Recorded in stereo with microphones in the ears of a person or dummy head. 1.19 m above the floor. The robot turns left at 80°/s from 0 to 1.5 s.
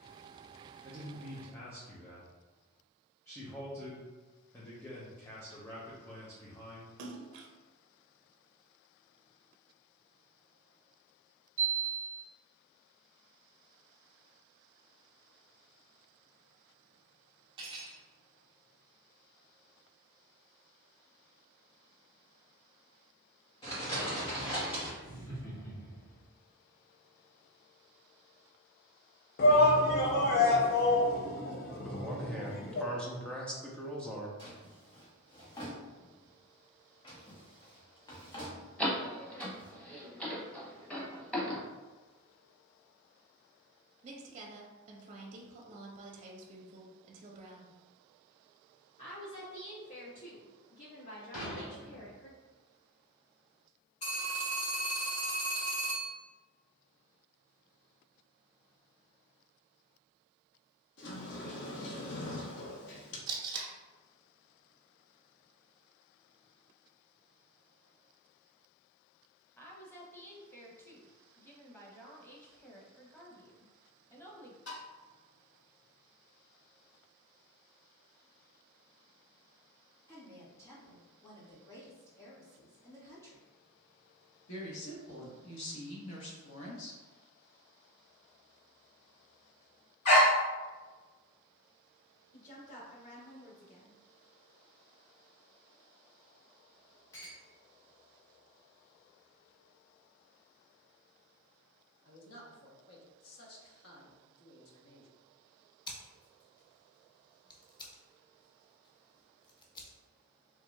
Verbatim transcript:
I didn't need to ask you that. She halted and again cast a rapid glance behind. Grasped the girl's arm. Mix together and fry in deep hot lard by the tablespoonful until brown. I was at the inn fair too, given by John H. Parrott. By John H. Parrott for Guardian, and only Henrietta Temple, one of the greatest heiresses in the country. Very simple, you see, Nurse Florence. He jumped up and ran homewards again. I was not before acquainted with such kind of doings for danger.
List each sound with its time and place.
0.8 s a man speaking: 140° right, 0.7 m; by 6.9 s 165° left, 0.7 m
7.0 s a splash: 65° right (ahead or behind), 0.5 m
11.6 s a chime: 50° right (ahead or behind), 0.7 m
17.6 s cutlery clinking: 25° right (ahead or behind), 1.0 m
23.6 s crumpling: 30° left (ahead or behind), 1.3 m
25.0 s laughter: 25° left (ahead or behind), 1.7 m
29.4 s a shout: 50° left (ahead or behind), 0.6 m
31.8 s a man speaking: 5° left (ahead or behind), 0.6 m
34.4 s a drawer: 25° left (ahead or behind), 1.0 m
38.8 s a door slam: 5° left (ahead or behind), 0.8 m
44.0 s a woman speaking: 30° right (ahead or behind), 0.6 m
49.0 s a woman speaking: 45° left (ahead or behind), 1.7 m
51.3 s dishes clattering: 45° left (ahead or behind), 1.5 m
54.0 s a phone ringing: 40° left (ahead or behind), 2.0 m
61.0 s a sliding door: 60° left (ahead or behind), 0.9 m
63.3 s tape being pulled: 25° right (ahead or behind), 0.5 m
69.6 s a woman speaking: 15° left (ahead or behind), 0.8 m
74.7 s tapping: 65° left (ahead or behind), 2.0 m
80.1 s a woman speaking: 20° left (ahead or behind), 1.5 m
84.5 s a woman speaking: 80° left, 1.3 m
90.0 s a dog barking: 40° left (ahead or behind), 1.3 m
92.3 s a woman speaking: 40° left (ahead or behind), 1.0 m
97.1 s a clink: 20° left (ahead or behind), 0.9 m
102.0 s a man speaking: 70° left (ahead or behind), 1.1 m
105.9 s scissors: 25° left (ahead or behind), 0.6 m